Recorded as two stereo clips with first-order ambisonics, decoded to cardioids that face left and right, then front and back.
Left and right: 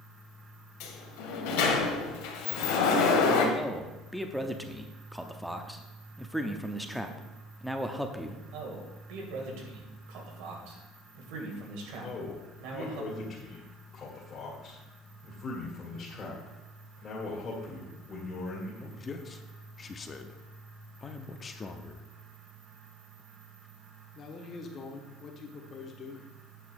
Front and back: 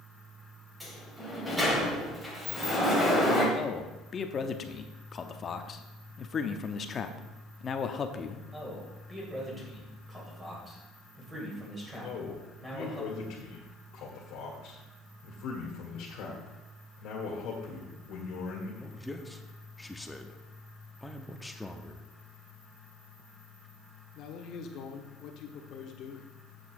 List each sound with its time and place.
0.8 s a sliding door: 95° left, 1.7 m
3.5 s a man speaking: 5° right, 0.6 m
8.5 s a man speaking: 105° right, 2.5 m
12.0 s a man speaking: 25° left, 2 m
18.8 s a man speaking: 80° left, 0.6 m
24.1 s a man speaking: 35° left, 1.2 m